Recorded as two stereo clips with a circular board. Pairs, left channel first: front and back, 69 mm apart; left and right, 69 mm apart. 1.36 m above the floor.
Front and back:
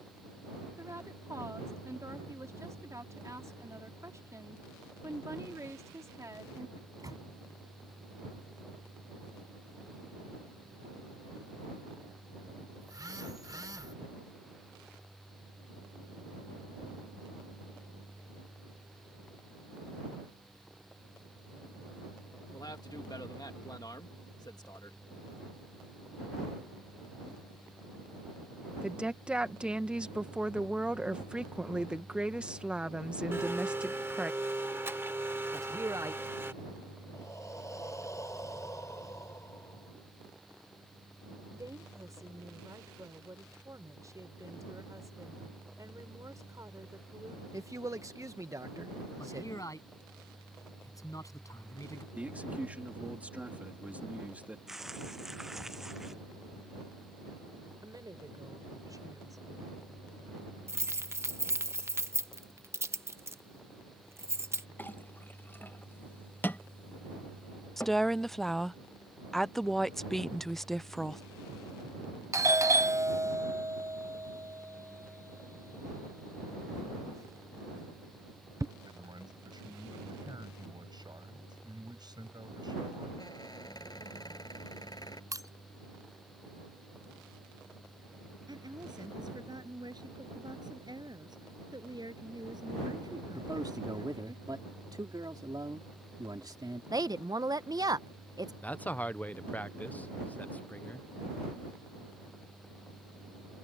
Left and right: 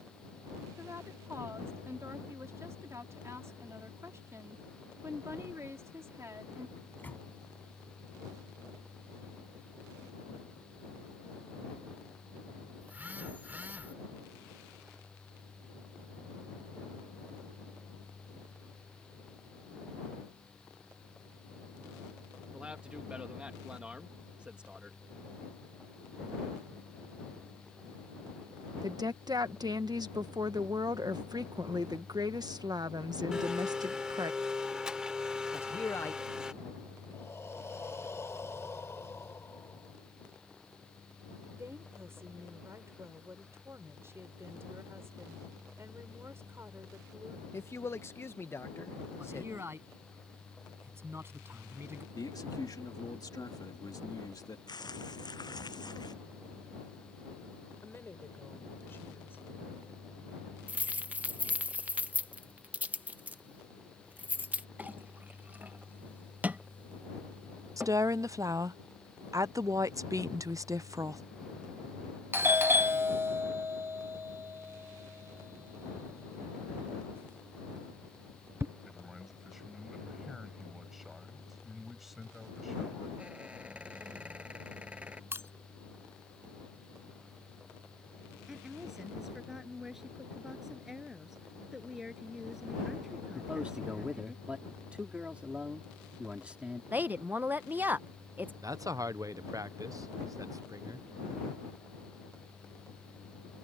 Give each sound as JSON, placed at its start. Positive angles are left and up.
{"t": 0.8, "sound": "a woman speaking", "azimuth_deg": -140}
{"t": 6.8, "sound": "a microwave", "azimuth_deg": 150}
{"t": 12.8, "sound": "a phone buzzing", "azimuth_deg": -155}
{"t": 22.5, "sound": "a man speaking", "azimuth_deg": -15}
{"t": 28.8, "sound": "a woman speaking", "azimuth_deg": -105}
{"t": 33.3, "sound": "a blender", "azimuth_deg": -160}
{"t": 35.5, "sound": "a man speaking", "azimuth_deg": 140}
{"t": 37.1, "sound": "breathing", "azimuth_deg": 40}
{"t": 41.5, "sound": "a woman speaking", "azimuth_deg": -140}
{"t": 47.5, "sound": "a man speaking", "azimuth_deg": 140}
{"t": 49.2, "sound": "a man speaking", "azimuth_deg": -35}
{"t": 52.1, "sound": "a man speaking", "azimuth_deg": 110}
{"t": 54.7, "sound": "crumpling", "azimuth_deg": 95}
{"t": 57.8, "sound": "a woman speaking", "azimuth_deg": 145}
{"t": 60.7, "sound": "keys jangling", "azimuth_deg": -150}
{"t": 64.8, "sound": "a clink", "azimuth_deg": -40}
{"t": 67.8, "sound": "a woman speaking", "azimuth_deg": -85}
{"t": 72.3, "sound": "a doorbell", "azimuth_deg": -145}
{"t": 78.8, "sound": "a man speaking", "azimuth_deg": -175}
{"t": 83.2, "sound": "a squeak", "azimuth_deg": -20}
{"t": 85.3, "sound": "breaking glass", "azimuth_deg": -145}
{"t": 88.5, "sound": "a woman speaking", "azimuth_deg": -175}
{"t": 93.3, "sound": "a man speaking", "azimuth_deg": -165}
{"t": 96.9, "sound": "a woman speaking", "azimuth_deg": -155}
{"t": 98.6, "sound": "a man speaking", "azimuth_deg": -65}